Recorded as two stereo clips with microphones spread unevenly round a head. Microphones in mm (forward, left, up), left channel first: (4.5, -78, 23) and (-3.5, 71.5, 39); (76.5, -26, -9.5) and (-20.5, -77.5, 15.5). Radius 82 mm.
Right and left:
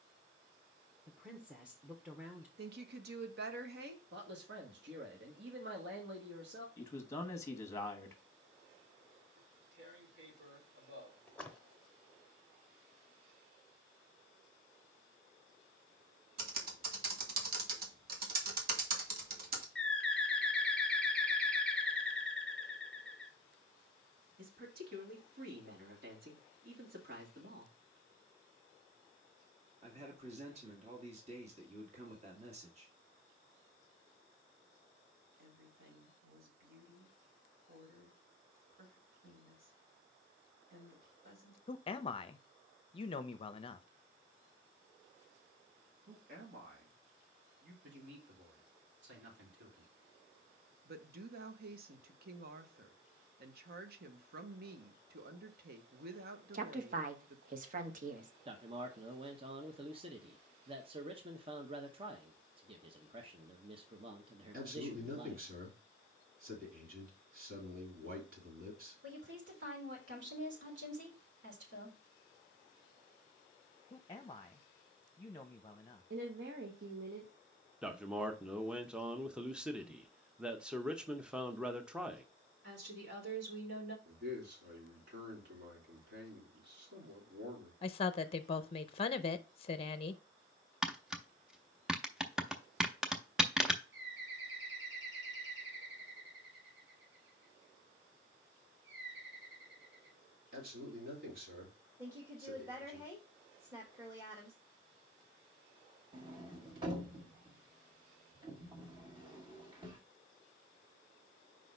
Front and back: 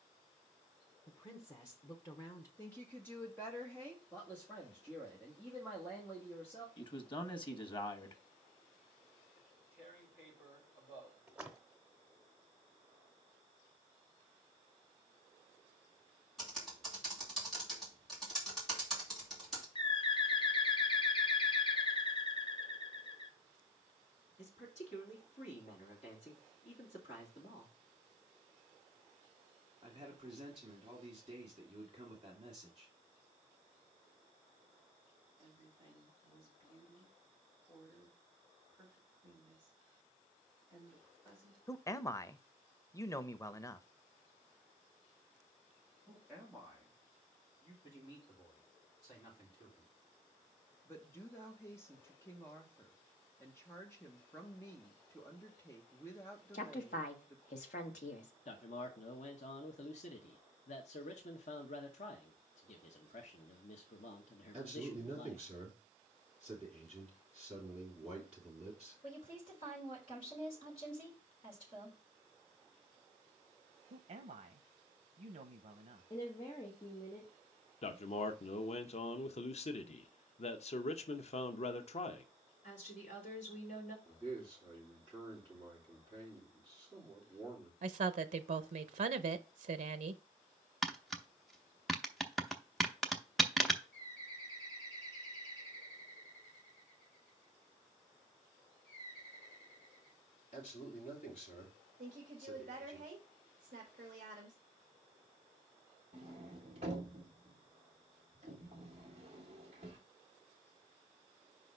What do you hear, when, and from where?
1.1 s a woman speaking: 5° left, 1.0 m
2.6 s a woman speaking: 100° left, 1.2 m
4.1 s a man speaking: 105° left, 1.5 m
6.8 s a man speaking: 15° right, 1.3 m
9.4 s tearing paper: 75° left, 3 m
11.3 s a splash: 175° right, 0.8 m
16.4 s typing on a keyboard: 110° left, 1.5 m
19.8 s a bird: 5° right, 0.8 m
24.4 s a man speaking: 65° left, 3 m
29.8 s a man speaking: 140° left, 1.7 m
35.4 s a woman speaking: 115° left, 3.5 m
41.7 s a man speaking: 35° right, 0.6 m
46.1 s a man speaking: 110° left, 2.5 m
47.8 s a man speaking: 90° left, 3 m
50.9 s a woman speaking: 90° left, 0.9 m
56.5 s a woman speaking: 55° left, 1.0 m
58.5 s a man speaking: 35° left, 0.9 m
64.5 s a man speaking: 120° left, 3.5 m
69.0 s a woman speaking: 85° left, 3.5 m
73.9 s a man speaking: 145° right, 0.8 m
76.1 s a woman speaking: 90° left, 1.1 m
77.8 s a man speaking: 10° left, 0.7 m
82.6 s a woman speaking: 75° left, 3.5 m
84.0 s a man speaking: 110° left, 3.5 m
87.8 s a woman speaking: 140° right, 0.5 m
90.8 s tapping: 155° left, 0.5 m
93.9 s a bird: 110° left, 1.8 m
100.5 s a man speaking: 65° left, 3 m
102.0 s a woman speaking: 165° left, 1.4 m
106.1 s a sliding door: 155° left, 1.5 m